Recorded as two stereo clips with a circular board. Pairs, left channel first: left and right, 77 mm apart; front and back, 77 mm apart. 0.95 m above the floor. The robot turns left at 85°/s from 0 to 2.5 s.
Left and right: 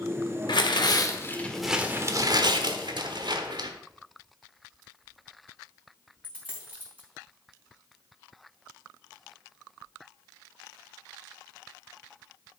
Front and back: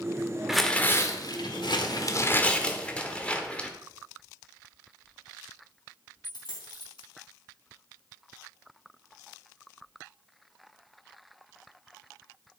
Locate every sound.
0.5 s tearing paper: 95° left, 1.2 m; by 3.7 s 75° right, 1.2 m
6.2 s a dropped coin: 20° right, 3.5 m